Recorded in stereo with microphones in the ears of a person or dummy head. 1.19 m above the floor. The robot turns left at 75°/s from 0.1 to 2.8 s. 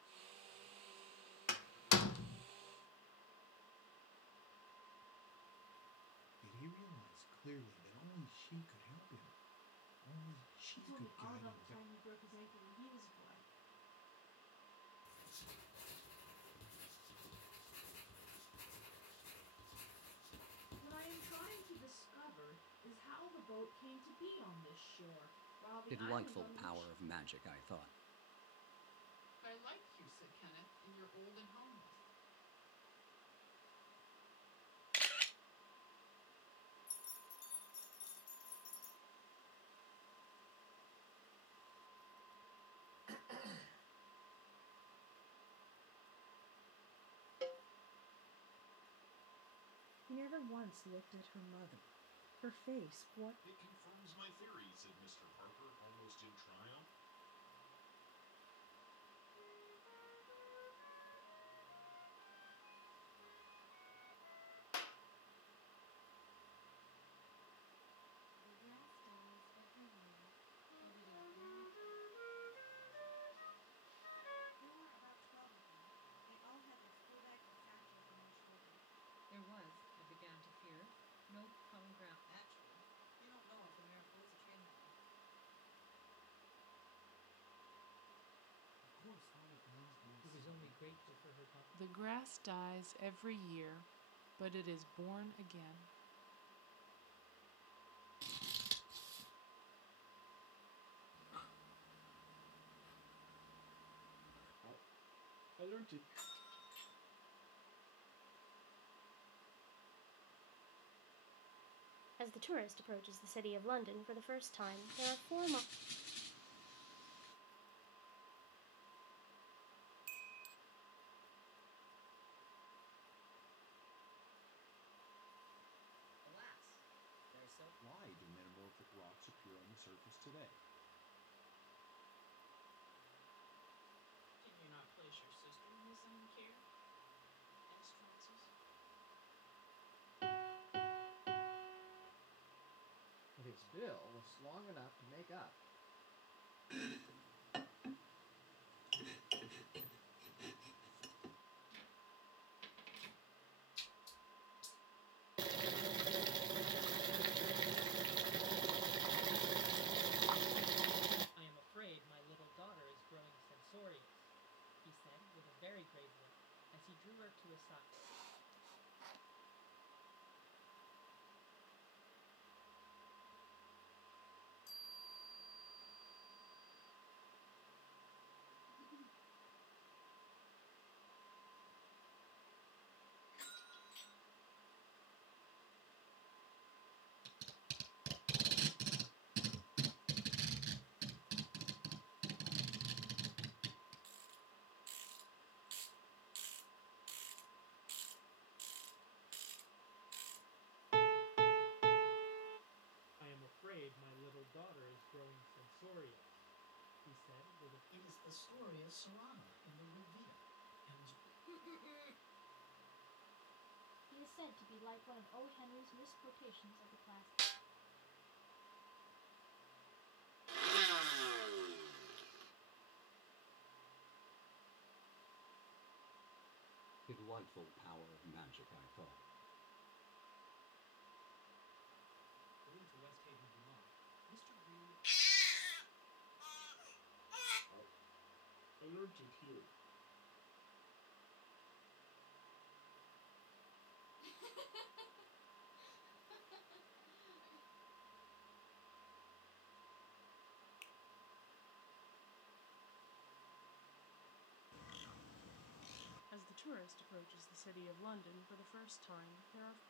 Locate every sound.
1.5 s a door slam: 40° left (ahead or behind), 0.9 m; by 2.4 s 65° left (ahead or behind), 0.9 m
6.4 s a man speaking: 50° left (ahead or behind), 0.9 m
10.8 s a woman speaking: 60° left (ahead or behind), 3 m
15.1 s writing: 70° left (ahead or behind), 2.5 m
20.8 s a woman speaking: 60° left (ahead or behind), 3 m
25.9 s a man speaking: 70° right (ahead or behind), 0.5 m
29.4 s a woman speaking: 80° left, 4.5 m
34.9 s a camera shutter: 5° left (ahead or behind), 0.5 m
36.9 s keys jangling: 55° left (ahead or behind), 1.2 m
43.1 s throat clearing: 40° right (ahead or behind), 2.5 m
47.4 s a cowbell: 15° right (ahead or behind), 2 m
50.1 s a woman speaking: 55° right (ahead or behind), 0.8 m
53.4 s a man speaking: 75° left (ahead or behind), 4 m
59.4 s a flute: 60° left (ahead or behind), 1.5 m
64.7 s a clap: 80° left, 1.0 m
68.4 s a woman speaking: 70° left (ahead or behind), 5 m
70.7 s a flute: 80° left, 6.5 m
74.6 s a woman speaking: 65° left (ahead or behind), 3.5 m
79.3 s a woman speaking: 5° left (ahead or behind), 1.8 m
82.3 s a woman speaking: 75° left (ahead or behind), 3.5 m
88.8 s a man speaking: 70° left (ahead or behind), 4.5 m
90.2 s a man speaking: 55° left (ahead or behind), 1.1 m
91.7 s a woman speaking: 75° right (ahead or behind), 0.6 m
98.2 s scissors: 15° right (ahead or behind), 1.0 m
101.1 s breathing: 45° left (ahead or behind), 0.8 m
104.6 s a man speaking: 60° right (ahead or behind), 1.1 m
106.1 s a bell: 80° left, 6.5 m
112.2 s a woman speaking: 40° right (ahead or behind), 0.6 m
114.6 s a bird: 70° left (ahead or behind), 4.5 m
120.1 s a chime: 75° right (ahead or behind), 0.6 m
126.2 s a man speaking: 80° right, 3 m
127.8 s a man speaking: 10° left (ahead or behind), 0.6 m
134.4 s a woman speaking: 85° left, 4 m
140.2 s a piano: 35° right (ahead or behind), 0.6 m
143.4 s a man speaking: 10° left (ahead or behind), 1.0 m
146.7 s chopping: centre (ahead or behind), 0.7 m
151.7 s a cupboard door: 35° right (ahead or behind), 2.5 m
153.8 s a splash: 65° left (ahead or behind), 2.5 m
155.4 s boiling: 20° right (ahead or behind), 0.7 m
161.4 s a woman speaking: 30° left (ahead or behind), 1.3 m
167.9 s writing: 60° right (ahead or behind), 1.0 m
174.7 s a chime: 85° left, 6.5 m
178.7 s a giggle: 85° left, 6.5 m
183.3 s a bell: 70° left (ahead or behind), 6.5 m
187.2 s tape being pulled: 75° right (ahead or behind), 3 m
194.0 s a rattle: 20° right (ahead or behind), 0.7 m
200.9 s a piano: 50° right (ahead or behind), 0.6 m
203.2 s a woman speaking: 45° left (ahead or behind), 1.0 m
207.9 s a man speaking: 85° left, 5.5 m
211.2 s laughter: 40° left (ahead or behind), 1.5 m
214.1 s a woman speaking: 20° left (ahead or behind), 1.1 m
217.4 s a snare drum: 55° right (ahead or behind), 1.3 m
220.5 s a blender: 85° right, 1.3 m
227.1 s a man speaking: 30° left (ahead or behind), 0.8 m
232.7 s a man speaking: 45° right (ahead or behind), 3 m
235.0 s a baby crying: 60° left (ahead or behind), 1.4 m
237.7 s a man speaking: 70° left (ahead or behind), 1.8 m
244.2 s laughter: 85° left, 3 m
250.8 s a finger snap: 40° left (ahead or behind), 0.5 m
254.7 s a bird: 60° left (ahead or behind), 0.5 m
256.3 s a woman speaking: 55° left (ahead or behind), 0.6 m